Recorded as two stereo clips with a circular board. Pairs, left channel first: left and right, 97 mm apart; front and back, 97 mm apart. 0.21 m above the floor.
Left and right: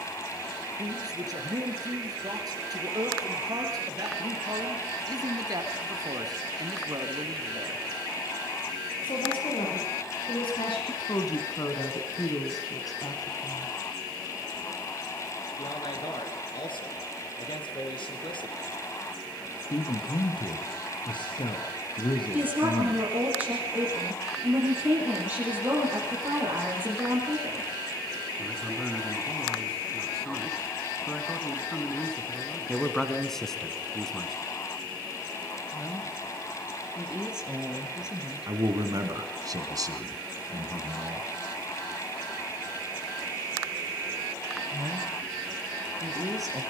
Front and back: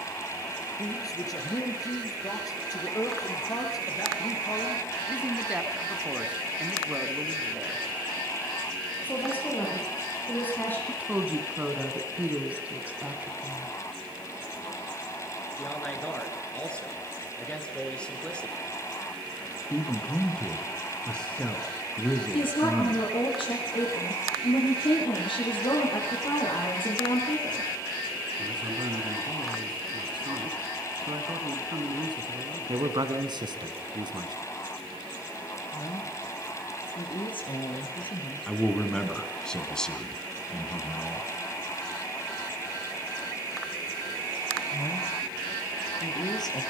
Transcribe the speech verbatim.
These which are moon keys brought to the earth in the heart of that blue column is in the depth of the forest, and the blood will leave there. So that's the light. It was attached to Koji Kodo that previously extracted from it. The all-night guard, also, against their simplicity. Even pointed, a stout, rigid. He smart on her old check apron, and when he came in, she was rolling up the fire irons and brown paper. So I thought he was coming in today. They were brother and sister, these ones. Well, it is all, isn't it? I will remember, Simple City, and him all. Well, it is all.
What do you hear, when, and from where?
0.8 s a man speaking: 45° right, 3.5 m
5.1 s a man speaking: 105° right, 1.6 m
9.0 s a woman speaking: 70° left, 8 m
10.9 s a woman speaking: 110° left, 2 m
15.6 s a man speaking: 80° left, 3 m
19.7 s a man speaking: 75° left, 2.5 m
22.3 s a woman speaking: 20° right, 7.5 m
28.4 s a man speaking: 170° left, 2.5 m
32.7 s a man speaking: 175° left, 2 m
35.7 s a woman speaking: 10° right, 3 m
38.5 s a man speaking: 80° right, 1.8 m
44.7 s a woman speaking: 40° right, 4 m